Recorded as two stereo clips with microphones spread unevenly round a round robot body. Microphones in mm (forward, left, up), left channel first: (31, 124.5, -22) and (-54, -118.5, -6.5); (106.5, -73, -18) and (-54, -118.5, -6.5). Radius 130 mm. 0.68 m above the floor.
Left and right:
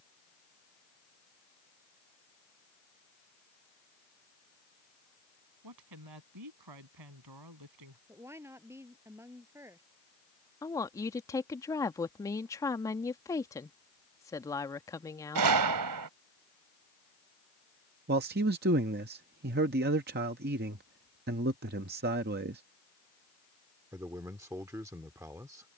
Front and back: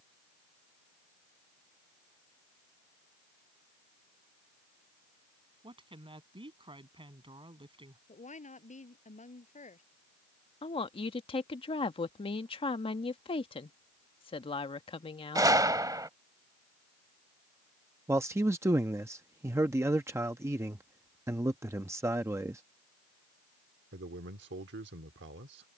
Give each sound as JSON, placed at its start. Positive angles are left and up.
{"t": 5.6, "sound": "a woman speaking", "azimuth_deg": -105}
{"t": 8.1, "sound": "a woman speaking", "azimuth_deg": -30}
{"t": 10.6, "sound": "a woman speaking", "azimuth_deg": 5}
{"t": 15.3, "sound": "a gunshot", "azimuth_deg": -95}
{"t": 18.1, "sound": "a man speaking", "azimuth_deg": -95}
{"t": 23.9, "sound": "a man speaking", "azimuth_deg": 170}